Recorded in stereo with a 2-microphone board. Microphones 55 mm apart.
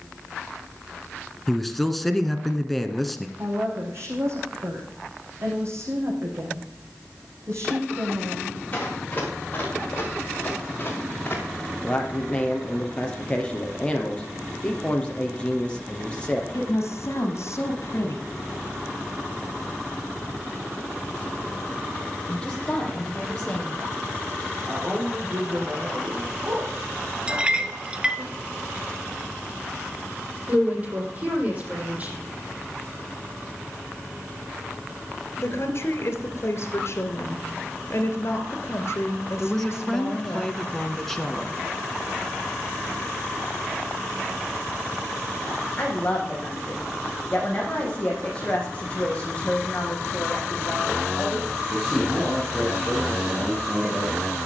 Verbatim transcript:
He was still sitting up in the bed listening. However, she wasn't hurt, and was soon up again. The sheep went on. Like man in the classification of animals, he forms a genus of himself. It must sound so pretty. I just thought I'd better say that. I only do the way. Flew into a furious rage. The country is the place for children, and if not the country, there was a friend played upon the cello. I love the country, yet whenever I see a picturesque situation chosen on the tour record, I always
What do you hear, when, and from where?
1.5 s a man speaking: centre (ahead or behind), 1.4 m
3.4 s a woman speaking: 60° right (ahead or behind), 6.5 m
8.7 s running footsteps: 30° left (ahead or behind), 8.5 m; by 11.7 s 45° left (ahead or behind), 6 m
11.8 s a man speaking: 20° left (ahead or behind), 3 m
16.5 s a woman speaking: 60° left (ahead or behind), 3.5 m
22.3 s a woman speaking: 20° left (ahead or behind), 5 m
24.7 s a man speaking: 60° right (ahead or behind), 3.5 m
27.3 s a clink: 20° right (ahead or behind), 0.8 m
30.5 s a woman speaking: 25° right (ahead or behind), 6 m
35.4 s a woman speaking: 55° left (ahead or behind), 3 m
39.4 s a woman speaking: 5° left (ahead or behind), 1.1 m
45.8 s a woman speaking: 25° left (ahead or behind), 5.5 m
51.7 s a man speaking: 5° left (ahead or behind), 4 m